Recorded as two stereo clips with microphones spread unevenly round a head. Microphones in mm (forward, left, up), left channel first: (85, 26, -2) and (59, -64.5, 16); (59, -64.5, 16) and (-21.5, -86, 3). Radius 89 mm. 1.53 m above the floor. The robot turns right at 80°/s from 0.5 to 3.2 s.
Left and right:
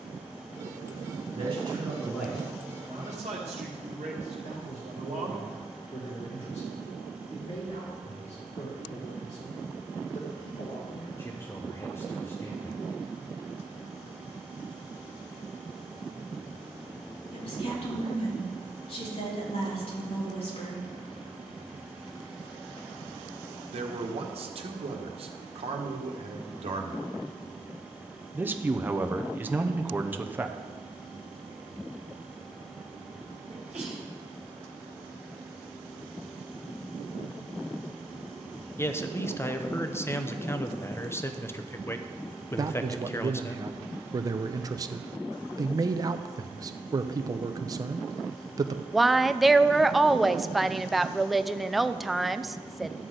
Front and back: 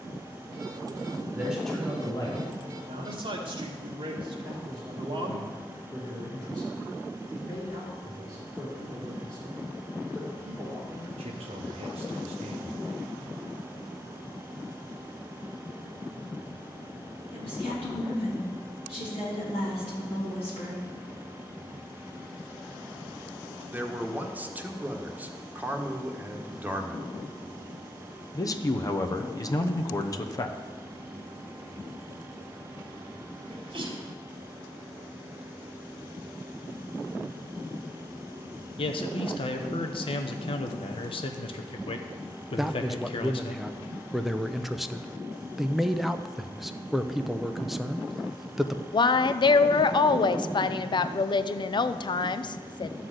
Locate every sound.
1.3 s a man speaking: 90° right, 4 m; by 2.8 s 25° left, 4 m
2.9 s a man speaking: 175° right, 1.8 m; by 5.4 s 145° right, 1.8 m
4.4 s a man speaking: 105° left, 3.5 m
11.2 s a man speaking: 150° left, 0.8 m
17.3 s a woman speaking: 70° left, 3.5 m
23.7 s a man speaking: 95° right, 1.4 m
28.3 s a man speaking: 35° right, 0.9 m
33.5 s a sneeze: 150° right, 2.5 m
38.8 s a man speaking: 10° left, 1.0 m
42.6 s a man speaking: 70° right, 0.6 m
48.9 s a woman speaking: 20° right, 0.5 m